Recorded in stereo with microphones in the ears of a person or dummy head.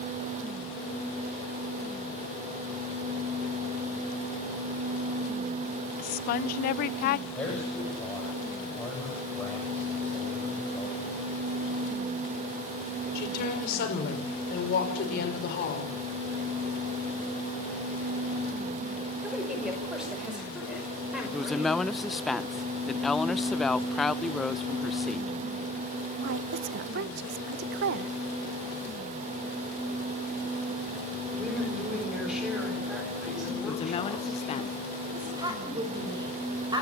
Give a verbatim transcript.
Sponge in every pack. There's two She turned suddenly and walked to the end of the hall. Nobody gave me a purse that has fruit in it. There was a moment of suspense. Then Eleanor Savell proudly rose from her seat. Why, it's got branches, I declare. Women doing their share in factories and workshops. There was a moment of suspense.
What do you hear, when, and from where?
6.0 s a woman speaking: 45° left (ahead or behind), 0.7 m
7.3 s a man speaking: 15° left (ahead or behind), 8.5 m
13.2 s a woman speaking: 60° left (ahead or behind), 5.5 m
19.2 s a woman speaking: 5° left (ahead or behind), 6 m
21.3 s a woman speaking: 10° left (ahead or behind), 0.6 m
26.2 s a woman speaking: 60° right (ahead or behind), 0.9 m
31.3 s a woman speaking: 5° left (ahead or behind), 10 m
33.6 s a woman speaking: 25° left (ahead or behind), 0.8 m
35.1 s a woman speaking: 30° right (ahead or behind), 5.5 m